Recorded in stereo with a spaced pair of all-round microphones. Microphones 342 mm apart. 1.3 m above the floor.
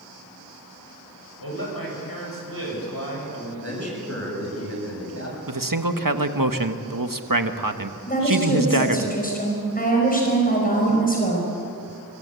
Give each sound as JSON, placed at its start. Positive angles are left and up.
{"t": 1.4, "sound": "a man speaking", "side_deg": 80, "distance_m": 8.0}
{"t": 3.6, "sound": "a man speaking", "side_deg": 45, "distance_m": 8.0}
{"t": 5.5, "sound": "a man speaking", "side_deg": -65, "distance_m": 1.5}
{"t": 8.1, "sound": "a woman speaking", "side_deg": 25, "distance_m": 5.5}